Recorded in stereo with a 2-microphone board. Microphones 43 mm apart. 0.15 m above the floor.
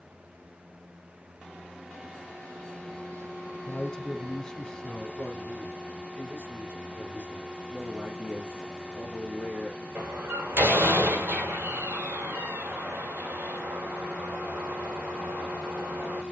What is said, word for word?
Try to get used yourself. Of course, we, we just use it because we can little ideas of where.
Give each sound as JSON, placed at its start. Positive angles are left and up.
{"t": 3.7, "sound": "a man speaking", "side_deg": 20, "distance_m": 1.3}
{"t": 5.2, "sound": "a man speaking", "side_deg": -75, "distance_m": 5.0}
{"t": 7.7, "sound": "a man speaking", "side_deg": -45, "distance_m": 3.5}
{"t": 9.9, "sound": "a door slam", "side_deg": -80, "distance_m": 7.0}